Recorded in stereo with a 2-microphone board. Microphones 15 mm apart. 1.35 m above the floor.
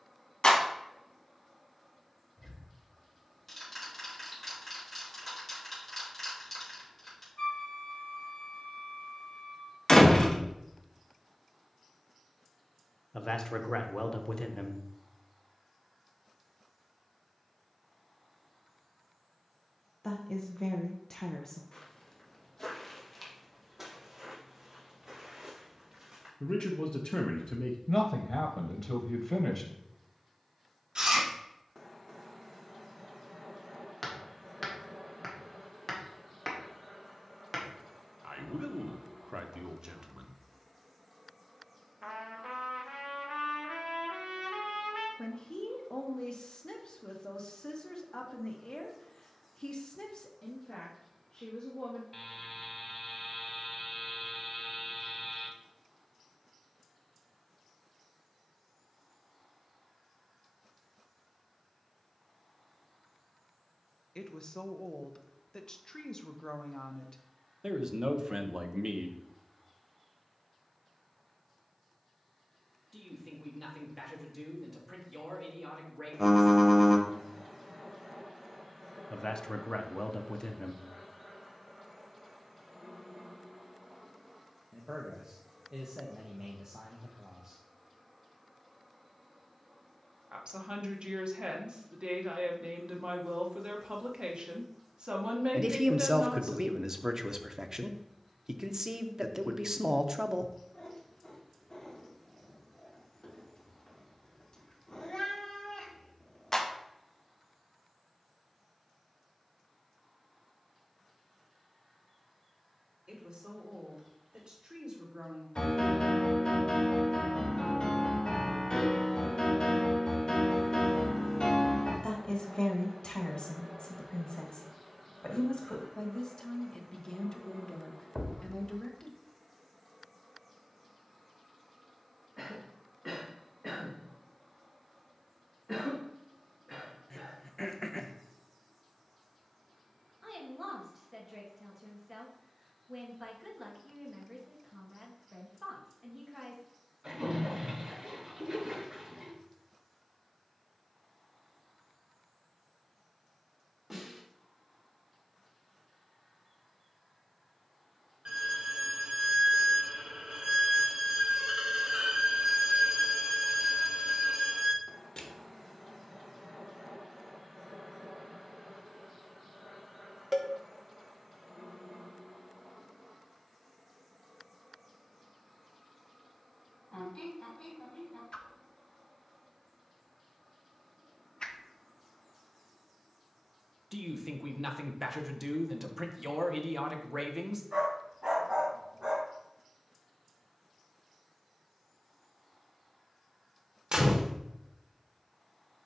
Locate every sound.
0.4 s a clap: 80° left, 2.5 m
2.4 s ticking: 10° left (ahead or behind), 3.5 m
7.4 s a flute: 85° left, 1.0 m
9.9 s a door slam: 50° left (ahead or behind), 1.4 m
13.1 s a man speaking: 45° left (ahead or behind), 0.8 m
20.0 s a woman speaking: 35° left (ahead or behind), 0.7 m
21.7 s footsteps: 50° left (ahead or behind), 2.5 m; by 26.3 s 55° right (ahead or behind), 5 m
26.4 s a man speaking: 75° left (ahead or behind), 0.7 m
27.9 s a man speaking: 20° left (ahead or behind), 0.8 m
30.9 s chewing: 65° right (ahead or behind), 3 m
34.0 s hammering: 10° left (ahead or behind), 1.6 m
38.2 s a man speaking: 50° right (ahead or behind), 0.8 m
42.0 s a trumpet: 30° right (ahead or behind), 1.3 m
45.2 s a woman speaking: 75° left (ahead or behind), 1.1 m
50.4 s a woman speaking: 65° left (ahead or behind), 2 m
52.1 s a buzzer: 15° left (ahead or behind), 1.2 m
64.2 s a woman speaking: 50° left (ahead or behind), 0.7 m
67.6 s a man speaking: 50° right (ahead or behind), 0.8 m
72.9 s a man speaking: 5° right (ahead or behind), 2.5 m
76.2 s typing on a keyboard: 5° right (ahead or behind), 0.8 m
79.1 s a man speaking: 50° left (ahead or behind), 0.5 m
84.7 s a man speaking: 40° right (ahead or behind), 0.9 m
90.3 s a woman speaking: 85° right, 1.1 m
95.5 s a man speaking: 35° right (ahead or behind), 0.6 m
100.7 s a cat meowing: 55° left (ahead or behind), 2 m
106.5 s a clap: 35° left (ahead or behind), 1.0 m
113.1 s a woman speaking: 75° right (ahead or behind), 3.5 m
115.5 s a piano: 65° left (ahead or behind), 3 m
122.0 s a woman speaking: 80° left, 1.9 m
126.0 s a woman speaking: 50° left (ahead or behind), 1.2 m
128.2 s a thud: 35° left (ahead or behind), 1.0 m
132.4 s a cough: 5° right (ahead or behind), 2 m
137.1 s throat clearing: 20° left (ahead or behind), 0.7 m
140.2 s a woman speaking: 15° right (ahead or behind), 1.8 m
147.0 s a splash: 45° right (ahead or behind), 4 m
153.9 s a snare drum: 15° right (ahead or behind), 3.5 m
158.2 s a violin: 70° right (ahead or behind), 1.3 m
165.2 s crushing: 55° left (ahead or behind), 1.0 m
170.3 s a cowbell: 15° right (ahead or behind), 0.9 m
176.9 s a squeak: 65° left (ahead or behind), 2.5 m
178.3 s a whoosh: 65° left (ahead or behind), 0.8 m
183.9 s a man speaking: 15° right (ahead or behind), 1.1 m
187.7 s a dog barking: 60° right (ahead or behind), 2 m
193.9 s a gunshot: 60° right (ahead or behind), 1.2 m